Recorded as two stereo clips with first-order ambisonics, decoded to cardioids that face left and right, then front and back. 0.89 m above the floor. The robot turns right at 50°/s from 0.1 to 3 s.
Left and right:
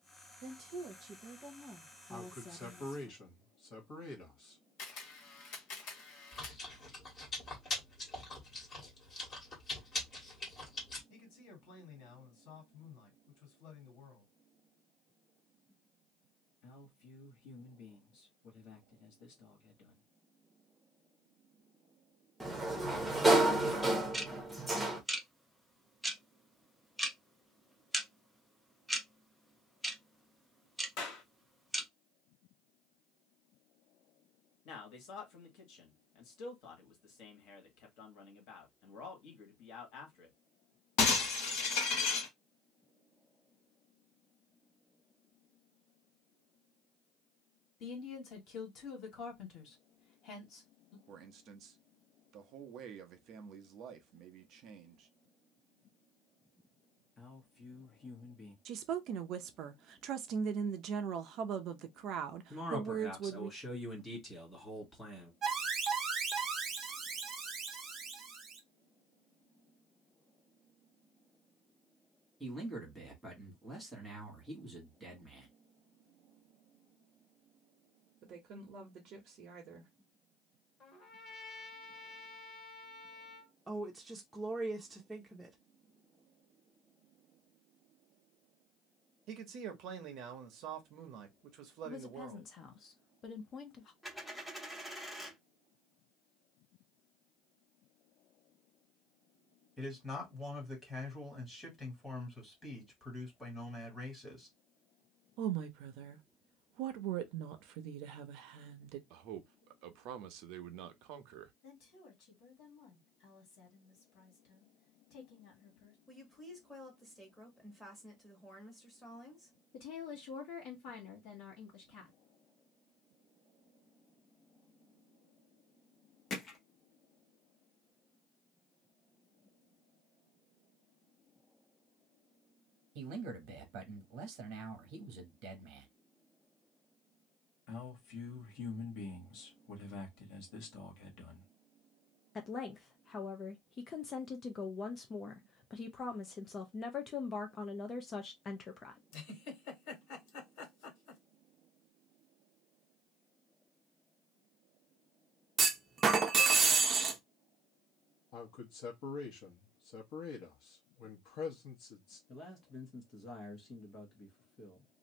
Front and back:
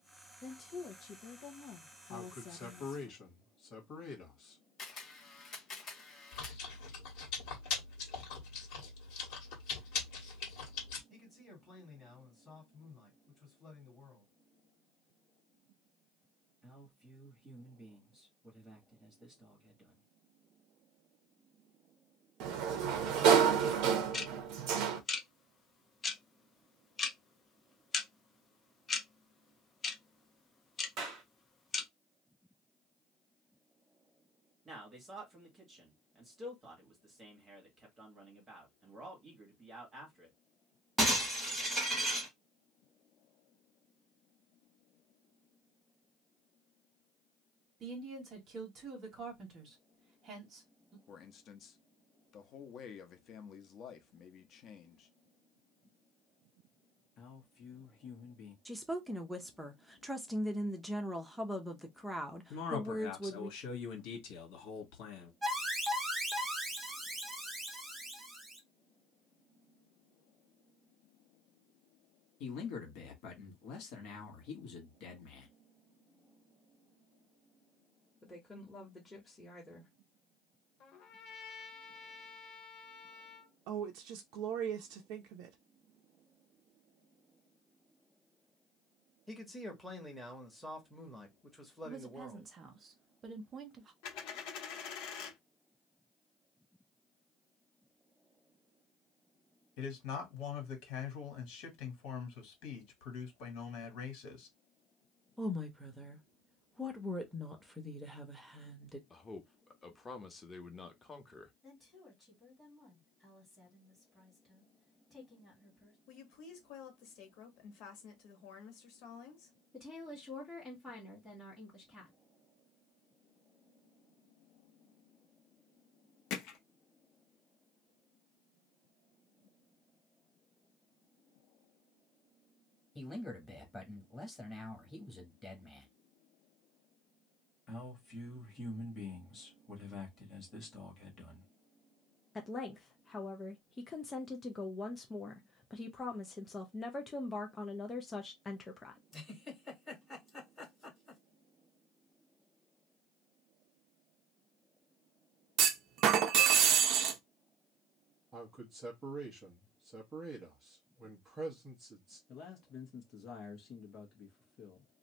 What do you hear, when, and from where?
0.4 s a woman speaking: 65° right, 0.9 m; by 3.1 s 65° left, 0.9 m
2.1 s a man speaking: straight ahead, 1.6 m; by 4.6 s 45° left, 1.6 m
4.8 s a camera shutter: 60° left, 1.6 m
6.3 s chewing: 20° left, 1.4 m
11.1 s a man speaking: 80° left, 1.8 m
16.6 s a man speaking: 100° left, 1.5 m
22.4 s a sliding door: 170° right, 0.7 m
24.1 s ticking: 5° right, 0.5 m
31.0 s a clap: 130° left, 1.2 m
34.6 s a man speaking: 110° left, 1.5 m
41.0 s breaking glass: 100° left, 1.6 m
47.8 s a woman speaking: 125° left, 1.4 m
51.1 s a man speaking: 50° right, 0.7 m
57.2 s a man speaking: 25° left, 1.3 m
58.6 s a woman speaking: 100° right, 0.6 m
62.5 s a man speaking: 5° left, 1.9 m
65.4 s an alarm: 110° right, 0.7 m
72.4 s a man speaking: 5° right, 1.6 m
78.2 s a woman speaking: 80° right, 1.0 m
80.8 s a trumpet: 35° left, 0.8 m
83.7 s a woman speaking: 170° right, 0.6 m
89.3 s a man speaking: 90° right, 0.9 m
91.8 s a woman speaking: 125° left, 0.7 m
94.0 s a dropped coin: 5° left, 1.0 m
99.8 s a man speaking: 10° left, 1.7 m
105.4 s a woman speaking: 95° right, 0.7 m
109.1 s a man speaking: 75° right, 0.7 m
111.6 s a woman speaking: 80° left, 1.9 m
116.1 s a woman speaking: 5° left, 1.4 m
119.7 s a woman speaking: 80° left, 1.4 m
126.3 s hammering: 25° left, 0.8 m
132.9 s a man speaking: 80° right, 1.2 m
137.7 s a man speaking: 65° left, 1.6 m
142.3 s a woman speaking: 60° left, 0.5 m
149.1 s a giggle: 80° left, 1.7 m
155.6 s a clunk: 155° right, 0.5 m
158.3 s a man speaking: 110° left, 1.0 m
162.3 s a man speaking: 40° left, 1.2 m